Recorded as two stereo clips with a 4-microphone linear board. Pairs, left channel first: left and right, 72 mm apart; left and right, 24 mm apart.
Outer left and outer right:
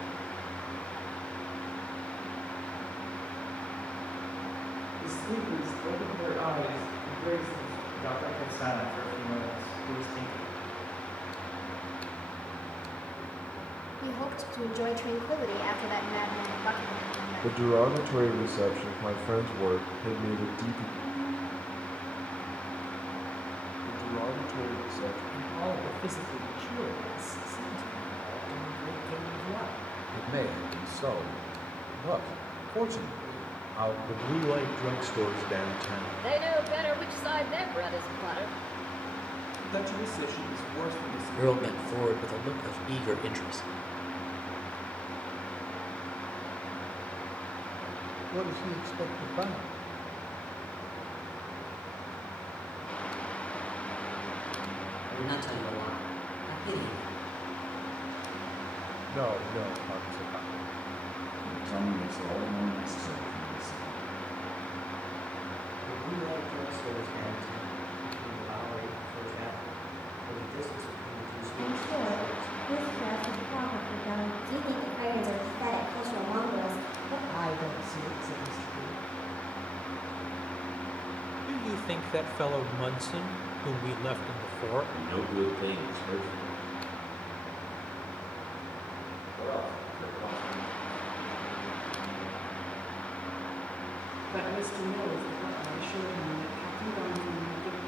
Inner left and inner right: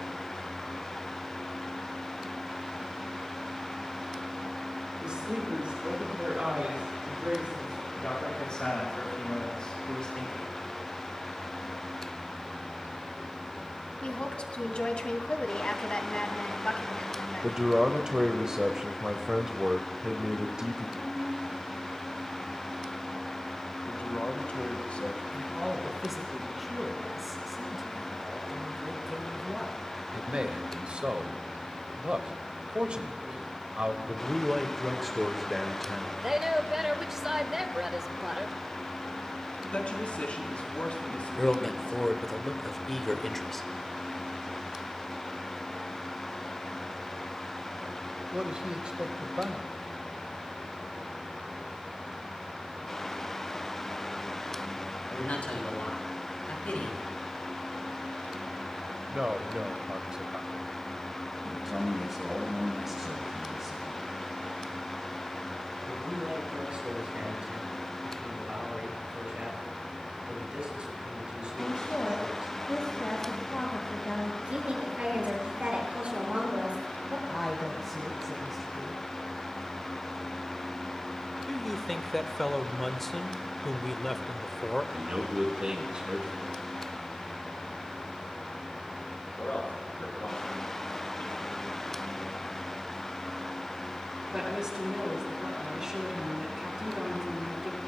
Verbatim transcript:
Sleepers, open their eyes, embrace y'all back in silent for a few minutes. Who was thinking? He hoped to enjoy tranquility after that madman at Buckingham. The derogatory reception of my friend's work had made a deep The derogatory reception all the physically curious seemed to be involved in the great game of life. It may have been so, but fortunately, out the blue light drugstores downtown. They know better which side their bread is buttered. The decision is worth it. Earl bent forward with a look of eager interest. What does he expect to find? I did not tell you a lie. I pity you. No, no, Officer Buckley. You tell me it's all the more necessary for me to see. The blue light drugstore is downtown, between the Bowery and First Avenue, where the business between the two stores. Sure, this crowd is proper down. You think the players are pathetic cultural mongrels, but I don't see it, said Mister B. Do you think that fellow Munson, whom we left in the fort, no good thing is heard from him? Well, but Mister Mills, the butler, assured him that Captain Garnson had given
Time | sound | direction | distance
5.0 | a woman speaking | 40° right (ahead or behind) | 5 m
7.9 | a man speaking | 30° left (ahead or behind) | 5 m
14.0 | a woman speaking | 50° left (ahead or behind) | 2.5 m
17.4 | a man speaking | 30° right (ahead or behind) | 1.2 m
21.0 | a violin | 35° left (ahead or behind) | 8.5 m
23.9 | a man speaking | 60° left (ahead or behind) | 2 m
25.3 | a man speaking | 5° right (ahead or behind) | 3 m
30.1 | a man speaking | 50° right (ahead or behind) | 1.3 m
34.0 | a man speaking | centre (ahead or behind) | 1.4 m
36.2 | a woman speaking | 20° right (ahead or behind) | 1.1 m
39.7 | a woman speaking | 60° left (ahead or behind) | 4 m
41.4 | a man speaking | 5° left (ahead or behind) | 1.2 m
48.3 | a man speaking | 40° right (ahead or behind) | 1.9 m
55.1 | a man speaking | 75° left (ahead or behind) | 6 m
59.1 | a man speaking | 35° right (ahead or behind) | 1.2 m
61.4 | a man speaking | 15° right (ahead or behind) | 2.5 m
65.8 | a man speaking | 45° right (ahead or behind) | 8.5 m
71.6 | a woman speaking | 35° left (ahead or behind) | 2.5 m
74.4 | a woman speaking | 60° right (ahead or behind) | 6.5 m
77.3 | a woman speaking | 5° left (ahead or behind) | 2.5 m
81.5 | a man speaking | 5° left (ahead or behind) | 0.9 m
84.9 | a man speaking | 45° right (ahead or behind) | 3.5 m
89.4 | a man speaking | 80° left | 9 m
94.3 | a woman speaking | 30° right (ahead or behind) | 6.5 m